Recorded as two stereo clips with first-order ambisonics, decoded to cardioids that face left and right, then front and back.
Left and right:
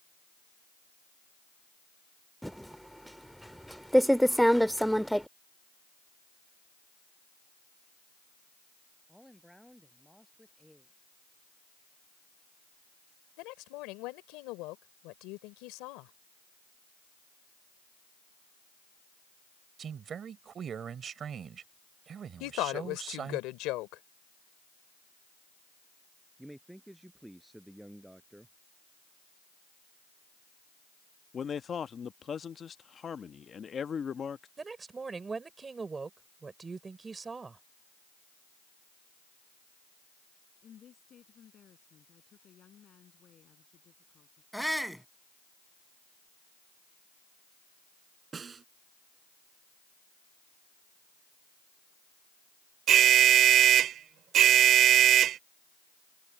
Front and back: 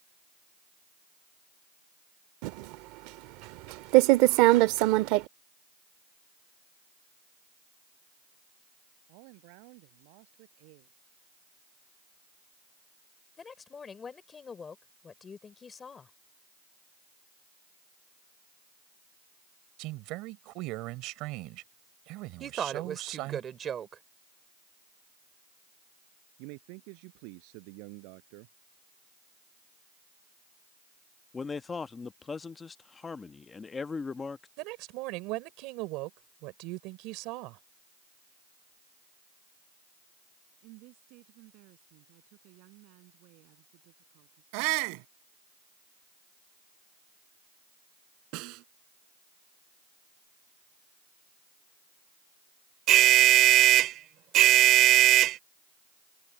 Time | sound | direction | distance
2.4 | typing on a keyboard | straight behind | ?
9.1 | a man speaking | straight behind | ?
13.4 | a woman speaking | 70° left | ?
19.8 | a man speaking | 150° right | ?
22.4 | a woman speaking | 120° left | ?
26.4 | a man speaking | 175° right | ?
31.3 | a man speaking | 50° left | ?
34.6 | a woman speaking | 165° right | ?
40.6 | a woman speaking | 150° left | ?
44.5 | a shout | straight behind | ?
48.3 | a snare drum | 160° right | ?
52.9 | an alarm | 140° right | ?